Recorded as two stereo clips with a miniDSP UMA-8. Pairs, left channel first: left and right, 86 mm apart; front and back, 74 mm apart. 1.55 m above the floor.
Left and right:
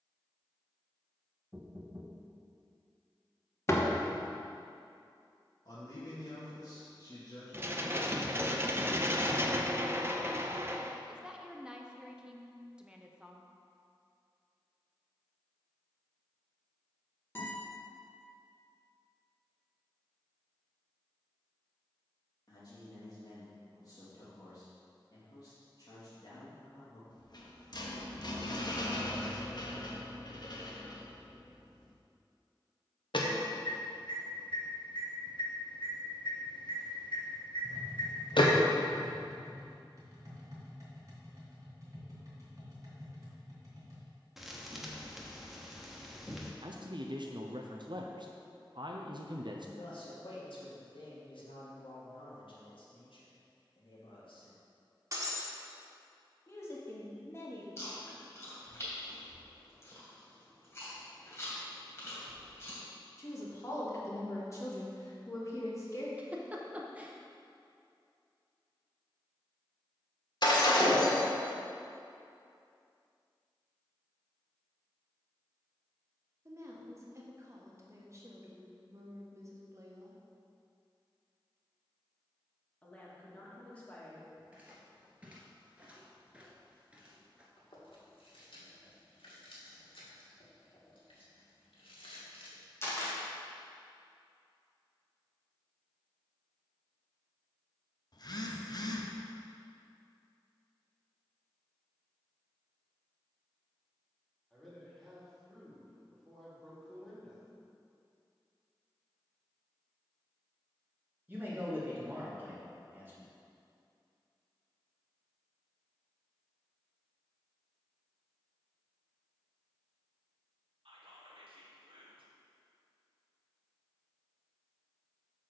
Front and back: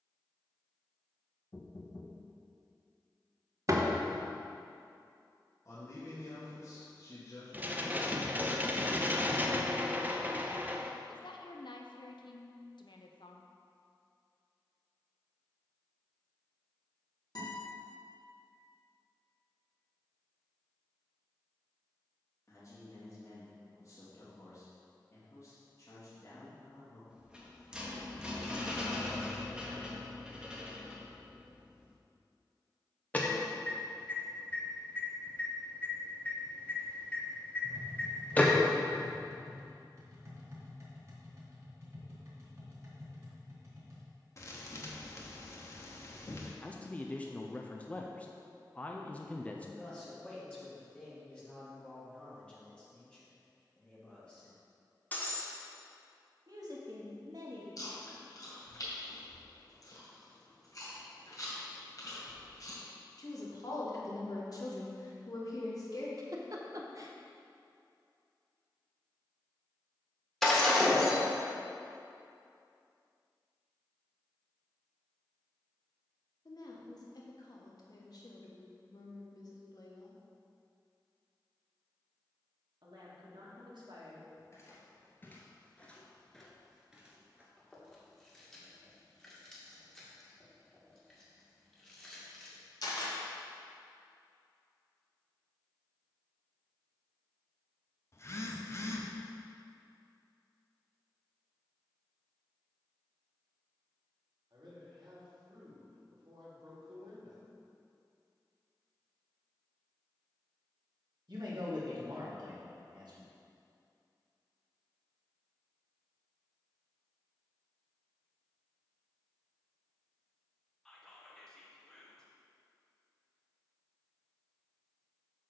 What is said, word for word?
On leaving the office, she gently Is that your knife, Harry King? Demanded Fogg. Ajin and his men pulled so to a horse, and Hooks charged down upon Hook. As to the additional reference letters, I is a condenser. Thus, acquaintance with the thing does not involve knowledge of its nature. Enable out of sync. Music in many forms. She was appalled at the number of children who were appearing scared. The man was ever called to have children, murmured Missus Blaylock. A lamp could not have expired. I read it half through before I broke the window. You may go with me tomorrow night, answered the king. I can't get it through.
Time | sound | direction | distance
1.5 | knocking | 30° right | 0.7 m
3.7 | a door slam | 145° left | 0.9 m
5.7 | a man speaking | 50° left | 1.9 m
7.5 | dishes clattering | 130° right | 0.6 m
11.1 | a woman speaking | 10° right | 0.8 m
17.4 | a guitar | 30° left | 3 m
22.5 | a man speaking | 50° left | 2.5 m
27.1 | a rattle | 105° left | 1.2 m
33.1 | an alarm | 70° left | 1.0 m
37.6 | tapping | 135° right | 3 m
44.4 | a thud | 5° right | 1.1 m
46.6 | a man speaking | 75° right | 0.6 m
49.8 | a man speaking | 75° left | 1.8 m
55.1 | breaking glass | 60° right | 1.4 m
56.5 | a woman speaking | 145° left | 1.7 m
57.8 | chewing | 35° left | 2.5 m
63.2 | a woman speaking | 35° left | 1.8 m
66.2 | a giggle | 160° right | 0.8 m
70.4 | breaking glass | 85° left | 1.8 m
76.5 | a woman speaking | 35° right | 1.4 m
82.8 | a woman speaking | 165° left | 2 m
84.4 | footsteps | 20° right | 2.0 m
87.6 | chewing | 80° left | 2 m
92.8 | a camera shutter | 30° left | 1.9 m
98.1 | a phone buzzing | 50° left | 0.8 m
104.5 | a man speaking | 175° left | 3 m
111.3 | a man speaking | 160° right | 2.5 m
120.8 | whispering | 85° right | 1.0 m